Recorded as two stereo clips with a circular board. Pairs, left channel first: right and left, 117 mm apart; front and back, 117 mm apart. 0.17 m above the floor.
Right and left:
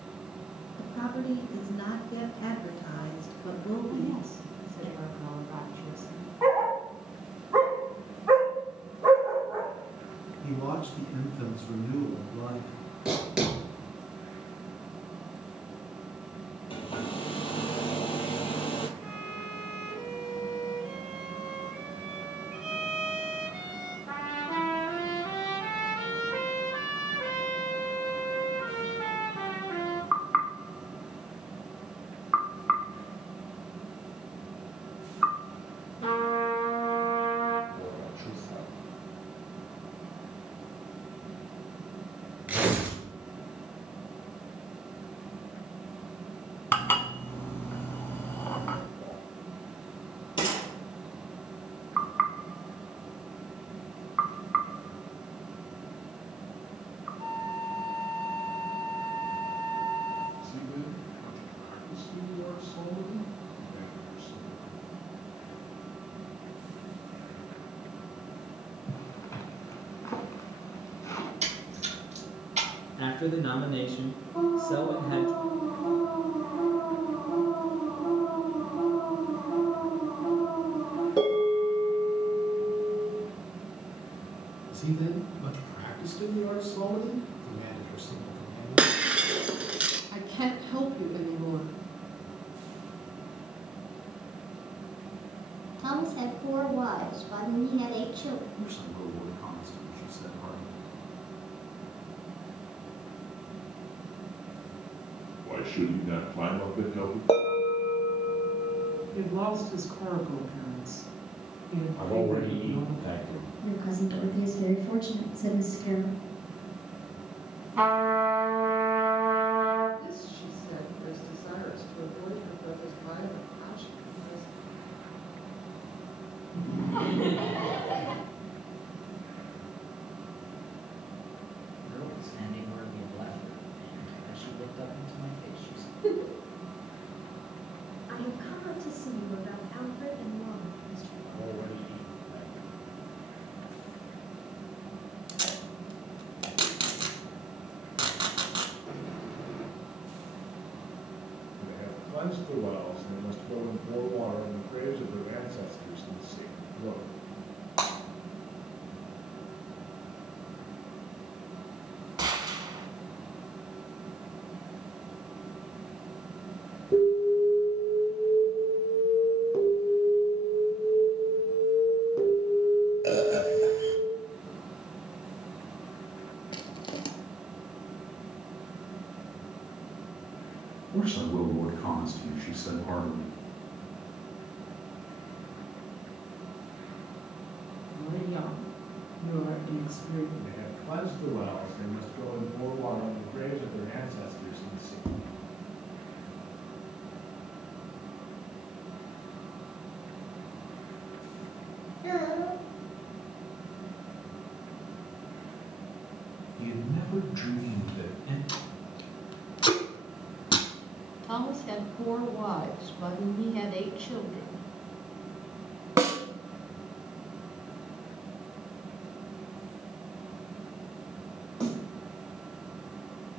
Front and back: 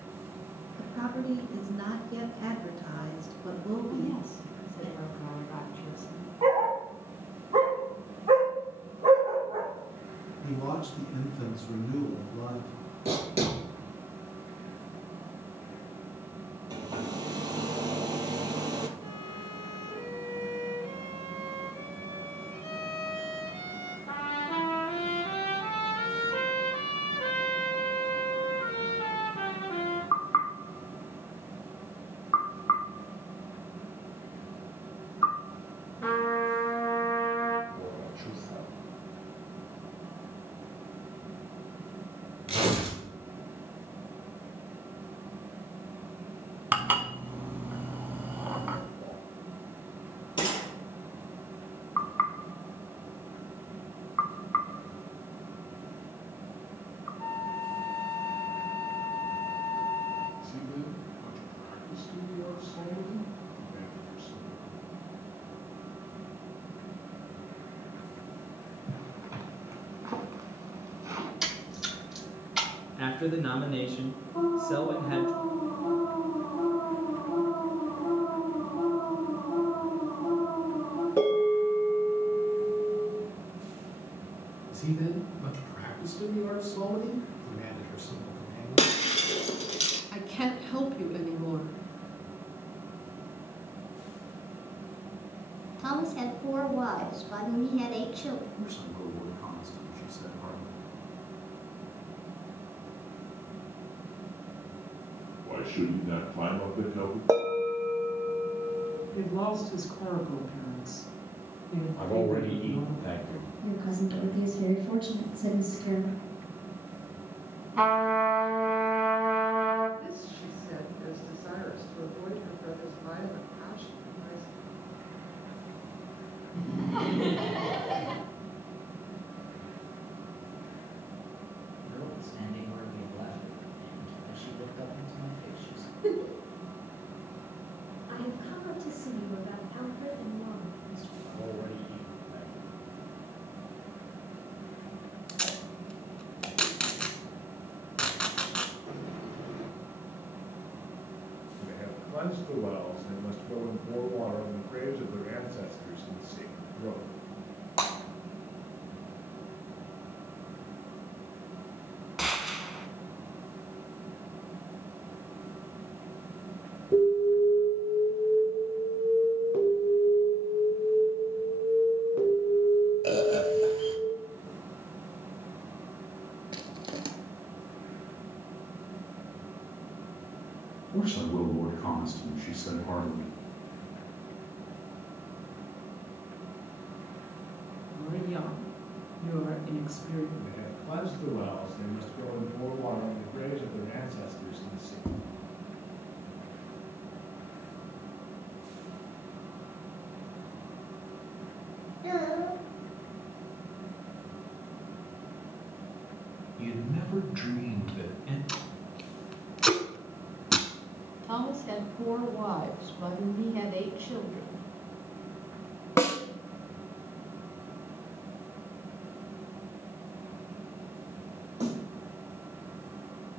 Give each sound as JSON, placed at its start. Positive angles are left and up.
{"t": 0.8, "sound": "a woman speaking", "azimuth_deg": -130, "distance_m": 1.7}
{"t": 3.9, "sound": "a woman speaking", "azimuth_deg": 50, "distance_m": 1.2}
{"t": 6.4, "sound": "a dog barking", "azimuth_deg": 165, "distance_m": 3.5}
{"t": 10.4, "sound": "a man speaking", "azimuth_deg": -20, "distance_m": 1.4}
{"t": 13.1, "sound": "writing", "azimuth_deg": 175, "distance_m": 3.5}
{"t": 16.7, "sound": "a hair dryer", "azimuth_deg": -130, "distance_m": 0.7}
{"t": 19.0, "sound": "a violin", "azimuth_deg": 165, "distance_m": 2.5}
{"t": 24.1, "sound": "a trumpet", "azimuth_deg": -30, "distance_m": 2.5}
{"t": 30.1, "sound": "knocking", "azimuth_deg": -10, "distance_m": 1.0}
{"t": 36.0, "sound": "a trumpet", "azimuth_deg": -70, "distance_m": 1.3}
{"t": 37.7, "sound": "a man speaking", "azimuth_deg": 145, "distance_m": 2.5}
{"t": 42.5, "sound": "tearing paper", "azimuth_deg": 165, "distance_m": 1.4}
{"t": 46.7, "sound": "dishes clattering", "azimuth_deg": -130, "distance_m": 0.8}
{"t": 49.0, "sound": "a whoosh", "azimuth_deg": 170, "distance_m": 2.0}
{"t": 50.4, "sound": "a gunshot", "azimuth_deg": -45, "distance_m": 3.0}
{"t": 52.0, "sound": "knocking", "azimuth_deg": 0, "distance_m": 0.8}
{"t": 57.2, "sound": "a flute", "azimuth_deg": 60, "distance_m": 1.0}
{"t": 60.4, "sound": "a man speaking", "azimuth_deg": -50, "distance_m": 2.5}
{"t": 68.9, "sound": "a zipper", "azimuth_deg": -135, "distance_m": 0.7}
{"t": 71.4, "sound": "a splash", "azimuth_deg": 95, "distance_m": 1.1}
{"t": 73.0, "sound": "a man speaking", "azimuth_deg": -105, "distance_m": 1.4}
{"t": 74.3, "sound": "an alarm", "azimuth_deg": 5, "distance_m": 3.0}
{"t": 81.2, "sound": "a bell", "azimuth_deg": -60, "distance_m": 1.8}
{"t": 84.7, "sound": "a man speaking", "azimuth_deg": -65, "distance_m": 2.5}
{"t": 88.8, "sound": "breaking glass", "azimuth_deg": 10, "distance_m": 0.5}
{"t": 90.1, "sound": "a woman speaking", "azimuth_deg": 90, "distance_m": 1.3}
{"t": 95.8, "sound": "a woman speaking", "azimuth_deg": 95, "distance_m": 1.5}
{"t": 98.6, "sound": "a man speaking", "azimuth_deg": 140, "distance_m": 2.0}
{"t": 105.5, "sound": "a man speaking", "azimuth_deg": 180, "distance_m": 3.5}
{"t": 107.3, "sound": "a bell", "azimuth_deg": -120, "distance_m": 1.3}
{"t": 109.1, "sound": "a woman speaking", "azimuth_deg": 35, "distance_m": 1.5}
{"t": 112.0, "sound": "a man speaking", "azimuth_deg": -55, "distance_m": 2.5}
{"t": 113.6, "sound": "a woman speaking", "azimuth_deg": -140, "distance_m": 2.5}
{"t": 117.8, "sound": "a trumpet", "azimuth_deg": 130, "distance_m": 1.3}
{"t": 120.0, "sound": "a woman speaking", "azimuth_deg": -110, "distance_m": 1.8}
{"t": 126.5, "sound": "laughter", "azimuth_deg": -85, "distance_m": 1.0}
{"t": 131.8, "sound": "a man speaking", "azimuth_deg": 170, "distance_m": 3.0}
{"t": 136.0, "sound": "a giggle", "azimuth_deg": -165, "distance_m": 2.5}
{"t": 138.1, "sound": "a woman speaking", "azimuth_deg": -170, "distance_m": 3.0}
{"t": 141.2, "sound": "a man speaking", "azimuth_deg": 155, "distance_m": 2.5}
{"t": 145.3, "sound": "tape being pulled", "azimuth_deg": 80, "distance_m": 0.8}
{"t": 148.9, "sound": "a sliding door", "azimuth_deg": 180, "distance_m": 2.5}
{"t": 151.6, "sound": "a man speaking", "azimuth_deg": 115, "distance_m": 1.8}
{"t": 157.8, "sound": "breaking glass", "azimuth_deg": -35, "distance_m": 3.0}
{"t": 162.2, "sound": "a gunshot", "azimuth_deg": 90, "distance_m": 0.7}
{"t": 166.9, "sound": "an alarm", "azimuth_deg": -120, "distance_m": 1.6}
{"t": 173.0, "sound": "a bird", "azimuth_deg": 150, "distance_m": 0.9}
{"t": 176.5, "sound": "crushing", "azimuth_deg": -135, "distance_m": 0.6}
{"t": 180.9, "sound": "a man speaking", "azimuth_deg": -10, "distance_m": 2.0}
{"t": 187.9, "sound": "a woman speaking", "azimuth_deg": -90, "distance_m": 2.0}
{"t": 190.4, "sound": "a man speaking", "azimuth_deg": -20, "distance_m": 3.5}
{"t": 195.1, "sound": "tapping", "azimuth_deg": 45, "distance_m": 1.2}
{"t": 202.0, "sound": "a child speaking", "azimuth_deg": -145, "distance_m": 2.0}
{"t": 206.6, "sound": "a man speaking", "azimuth_deg": -110, "distance_m": 1.9}
{"t": 208.5, "sound": "tape being pulled", "azimuth_deg": -85, "distance_m": 0.8}
{"t": 211.2, "sound": "a woman speaking", "azimuth_deg": -155, "distance_m": 1.0}
{"t": 216.0, "sound": "a snare drum", "azimuth_deg": 50, "distance_m": 0.8}
{"t": 221.6, "sound": "a snare drum", "azimuth_deg": -170, "distance_m": 4.0}